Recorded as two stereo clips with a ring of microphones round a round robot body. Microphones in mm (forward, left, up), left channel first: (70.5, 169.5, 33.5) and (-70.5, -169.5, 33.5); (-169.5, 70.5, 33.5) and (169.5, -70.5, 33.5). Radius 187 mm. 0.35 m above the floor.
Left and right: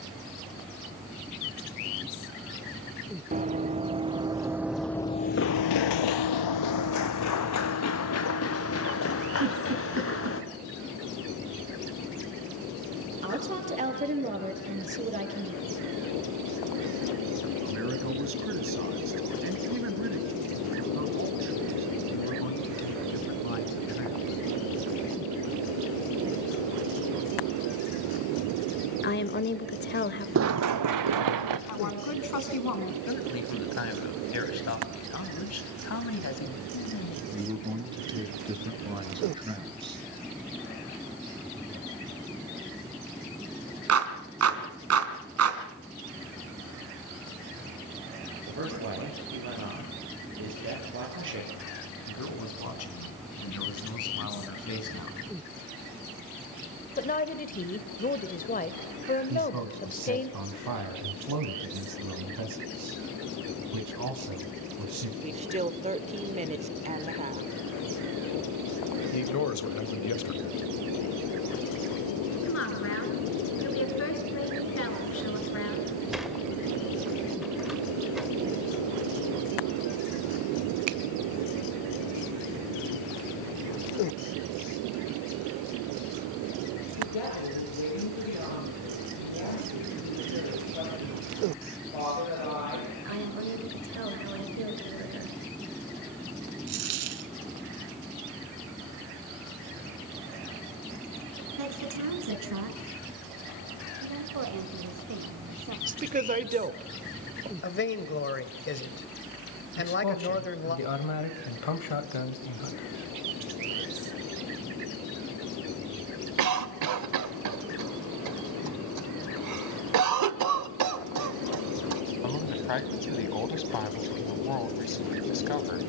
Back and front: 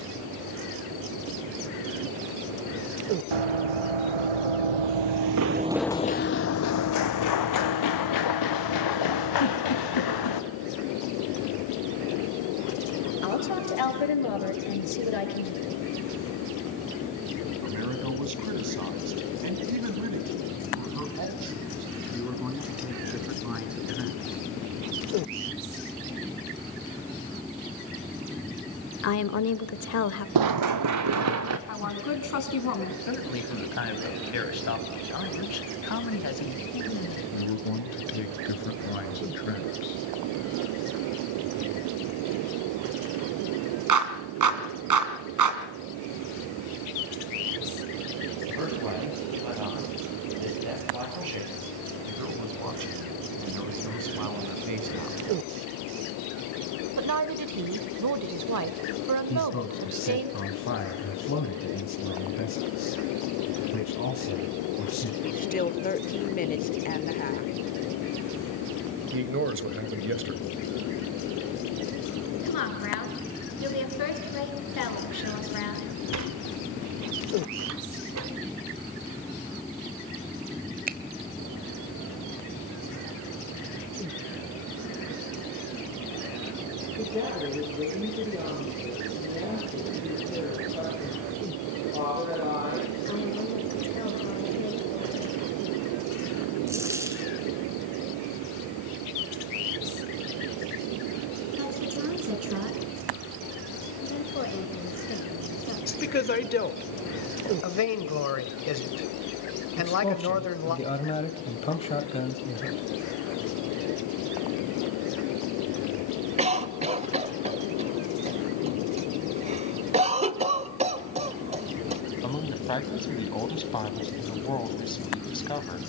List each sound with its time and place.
3.3 s running footsteps: 40° right, 1.8 m; by 10.4 s 125° left, 3.5 m
9.4 s a giggle: 165° right, 4 m
13.2 s a woman speaking: 175° left, 7 m
17.6 s a man speaking: 60° right, 2.5 m
22.1 s a man speaking: 65° left, 4 m
29.0 s a woman speaking: 120° left, 1.2 m
30.4 s running footsteps: 55° right, 0.7 m; by 31.6 s 75° right, 2.5 m
31.7 s a woman speaking: 105° left, 4.5 m
33.1 s a man speaking: 115° left, 3 m
37.3 s a man speaking: 170° left, 4.5 m
43.9 s a clap: 60° right, 3 m
48.5 s a man speaking: 55° right, 8.5 m
52.1 s a man speaking: 20° left, 3.5 m
57.0 s a woman speaking: 5° left, 1.4 m
59.3 s a man speaking: 150° right, 3 m
65.2 s a woman speaking: 165° right, 1.1 m
69.1 s a man speaking: 30° left, 1.6 m
72.4 s a woman speaking: 120° left, 6 m
76.1 s a sliding door: 25° right, 1.7 m
80.9 s a finger snap: 85° right, 1.3 m
87.0 s a woman speaking: 60° left, 9 m
93.0 s a woman speaking: 125° right, 6.5 m
96.7 s a dropped coin: 105° right, 2.5 m
101.6 s a woman speaking: 75° right, 5 m
104.0 s a woman speaking: 150° right, 1.8 m
105.9 s a woman speaking: 165° right, 1.2 m
107.6 s a man speaking: 120° left, 1.8 m
109.8 s a man speaking: 85° left, 1.7 m
116.4 s a cough: 90° right, 1.3 m
122.2 s a man speaking: 80° left, 2 m